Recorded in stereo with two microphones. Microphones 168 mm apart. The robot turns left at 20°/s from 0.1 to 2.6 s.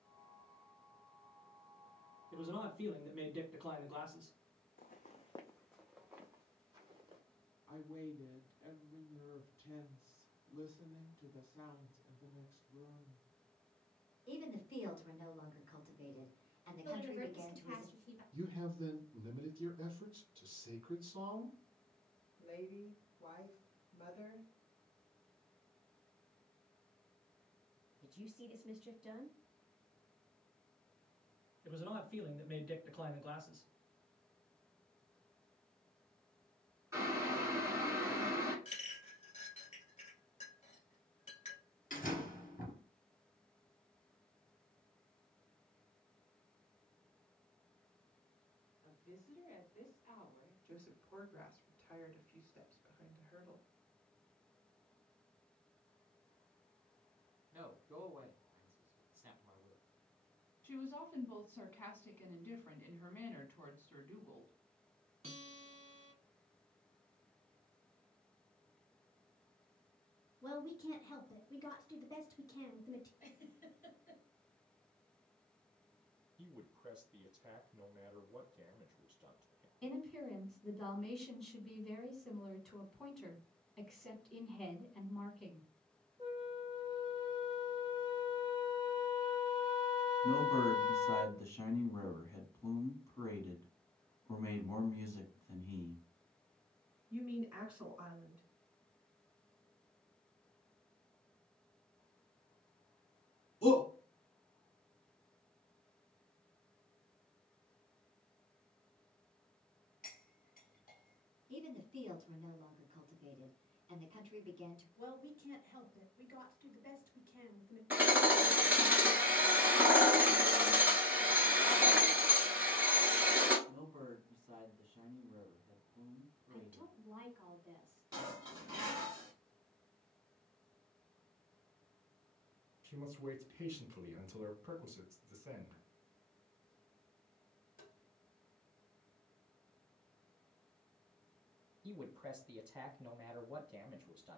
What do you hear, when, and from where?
2.3 s a man speaking: 5° right (ahead or behind), 1.0 m
4.8 s footsteps: 65° left (ahead or behind), 0.6 m; by 7.2 s 30° right (ahead or behind), 1.3 m
7.7 s a woman speaking: 15° left (ahead or behind), 1.6 m
14.3 s a woman speaking: 35° left (ahead or behind), 1.9 m
16.8 s a woman speaking: 45° left (ahead or behind), 1.8 m
18.3 s a man speaking: 30° right (ahead or behind), 1.7 m
22.4 s a woman speaking: 35° left (ahead or behind), 1.9 m
28.0 s a woman speaking: 5° right (ahead or behind), 1.1 m
31.6 s a man speaking: centre (ahead or behind), 2 m
36.9 s boiling: 15° right (ahead or behind), 1.3 m
38.6 s a clink: 45° left (ahead or behind), 1.3 m
41.9 s a door slam: 55° left (ahead or behind), 2 m
48.8 s a woman speaking: 50° left (ahead or behind), 2 m
50.6 s a woman speaking: 10° left (ahead or behind), 1.6 m
57.5 s a man speaking: 10° right (ahead or behind), 1.0 m
60.6 s a woman speaking: 10° left (ahead or behind), 1.1 m
65.2 s a guitar: 40° right (ahead or behind), 0.8 m
70.4 s a woman speaking: 25° left (ahead or behind), 2 m
73.2 s a giggle: 50° left (ahead or behind), 2 m
76.4 s a man speaking: 5° right (ahead or behind), 1.0 m
79.8 s a woman speaking: 5° left (ahead or behind), 1.2 m
86.2 s a flute: 25° right (ahead or behind), 1.6 m
90.2 s a man speaking: 20° left (ahead or behind), 1.1 m
97.1 s a woman speaking: 5° right (ahead or behind), 2 m
103.6 s a shout: 40° left (ahead or behind), 1.4 m
110.0 s cutlery clinking: 65° left (ahead or behind), 1.8 m
111.5 s a woman speaking: 35° right (ahead or behind), 1.5 m
115.0 s a woman speaking: 60° left (ahead or behind), 2 m
117.9 s hammering: 10° right (ahead or behind), 0.7 m
123.7 s a man speaking: 35° right (ahead or behind), 1.5 m
126.5 s a woman speaking: 10° right (ahead or behind), 1.3 m
128.1 s dishes clattering: 25° right (ahead or behind), 1.2 m
132.8 s a man speaking: 20° right (ahead or behind), 1.1 m
137.8 s tapping: 60° left (ahead or behind), 1.4 m
141.8 s a man speaking: 5° right (ahead or behind), 1.0 m